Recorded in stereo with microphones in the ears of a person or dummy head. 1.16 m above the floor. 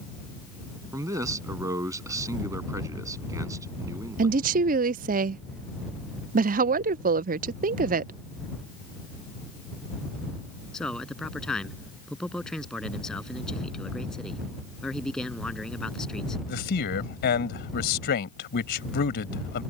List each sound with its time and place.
0.9 s a man speaking: 20° right (ahead or behind)
4.2 s a woman speaking: 40° right (ahead or behind)
10.7 s a man speaking: centre (ahead or behind)
16.5 s a man speaking: 60° left (ahead or behind)